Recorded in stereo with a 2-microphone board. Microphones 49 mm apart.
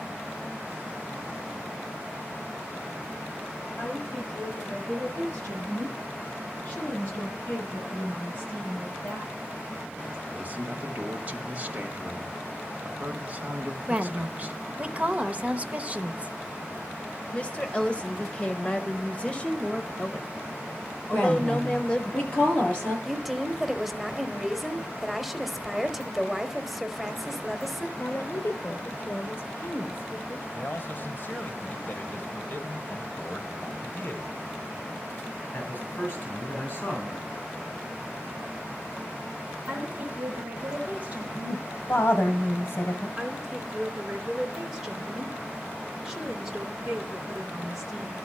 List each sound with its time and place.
3.8 s a woman speaking: 40° left (ahead or behind), 9.5 m; by 9.3 s 35° left (ahead or behind), 7 m
10.3 s a man speaking: 30° right (ahead or behind), 1.7 m
13.9 s a woman speaking: 25° right (ahead or behind), 0.9 m
17.3 s a woman speaking: 20° left (ahead or behind), 1.0 m
21.1 s a woman speaking: 30° left (ahead or behind), 8.5 m
23.1 s a woman speaking: 5° right (ahead or behind), 1.2 m
28.0 s a woman speaking: 40° left (ahead or behind), 1.2 m
30.6 s a man speaking: 40° left (ahead or behind), 1.4 m
35.5 s a man speaking: 35° left (ahead or behind), 4.5 m
39.7 s a woman speaking: 25° right (ahead or behind), 3.5 m
41.4 s a woman speaking: 45° left (ahead or behind), 1.8 m
43.2 s a woman speaking: 10° right (ahead or behind), 3.5 m